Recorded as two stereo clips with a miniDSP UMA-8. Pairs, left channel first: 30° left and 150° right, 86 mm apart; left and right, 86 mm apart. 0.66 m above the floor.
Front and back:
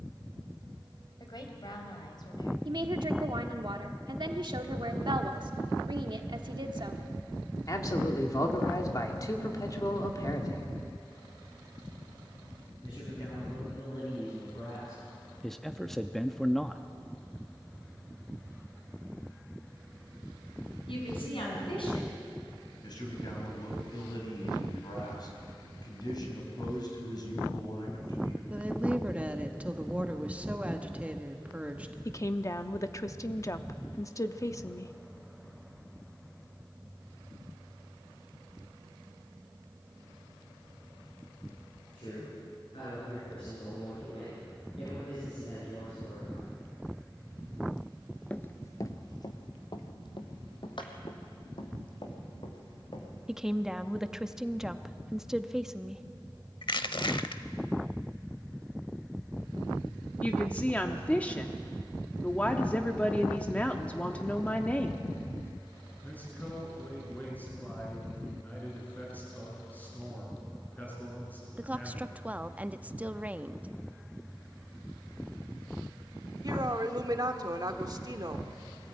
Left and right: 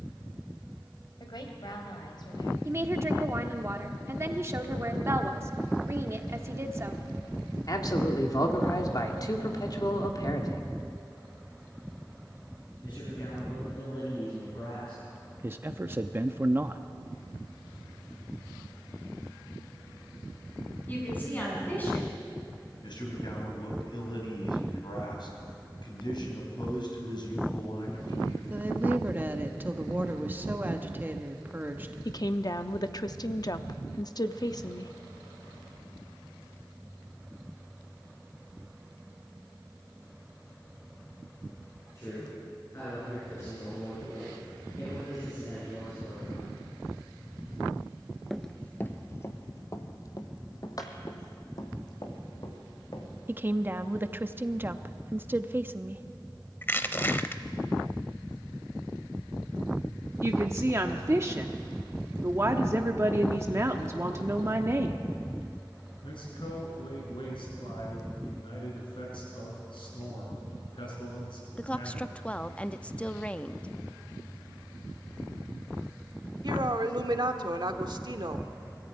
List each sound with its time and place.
1.2 s a woman speaking: 65° left, 3.5 m
2.6 s a woman speaking: 145° right, 1.3 m
7.7 s a man speaking: 65° left, 1.9 m
12.8 s a man speaking: 65° left, 7 m
15.4 s a man speaking: 55° right, 0.5 m
20.9 s a woman speaking: 20° left, 6 m
22.8 s a man speaking: 65° left, 4.5 m
28.5 s a woman speaking: 105° right, 1.1 m
32.0 s a woman speaking: 70° left, 0.8 m
41.9 s a man speaking: 35° left, 9 m
48.3 s running footsteps: 5° right, 0.6 m; by 53.1 s 50° left, 3.5 m
53.3 s a woman speaking: 75° right, 0.6 m
56.6 s crushing: 30° left, 0.7 m
60.2 s a woman speaking: 40° right, 0.9 m
66.0 s a man speaking: 100° left, 7 m
71.6 s a woman speaking: 150° left, 0.5 m
76.4 s a woman speaking: 115° right, 1.3 m